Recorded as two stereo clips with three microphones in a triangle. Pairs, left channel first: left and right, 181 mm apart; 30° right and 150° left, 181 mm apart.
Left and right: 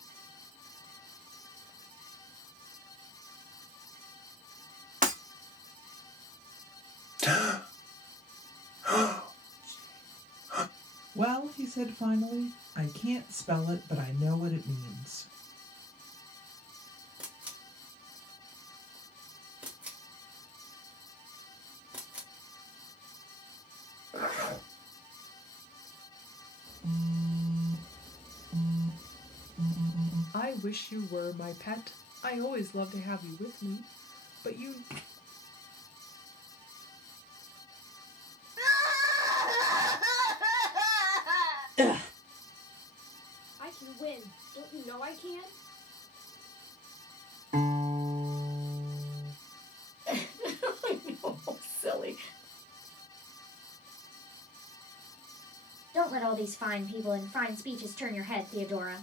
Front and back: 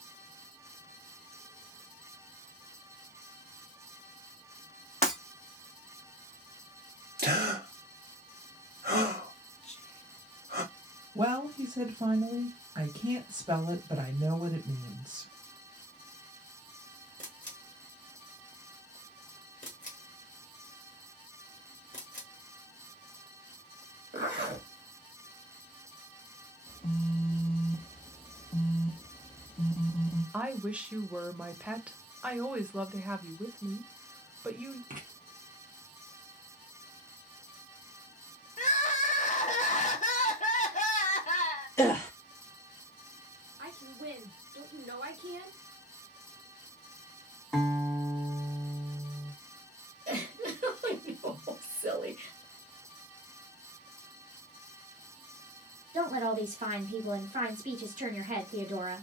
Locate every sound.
5.0 s breaking glass: 70° right, 1.2 m
7.2 s a gasp: straight behind, 1.0 m
9.6 s whispering: 15° left, 0.7 m
11.2 s a woman speaking: 145° right, 1.1 m
17.2 s a camera shutter: 10° right, 1.0 m
24.1 s a zipper: 160° left, 1.2 m
26.7 s a phone buzzing: 50° right, 0.9 m
30.3 s a woman speaking: 70° left, 0.5 m
34.9 s writing: 165° right, 1.0 m
38.6 s crying: 25° right, 0.5 m
41.8 s a gasp: 95° right, 0.9 m
43.6 s a woman speaking: 150° left, 1.0 m
47.5 s a guitar: 115° right, 1.3 m
50.1 s a giggle: 170° right, 1.4 m
55.9 s a woman speaking: 165° right, 1.4 m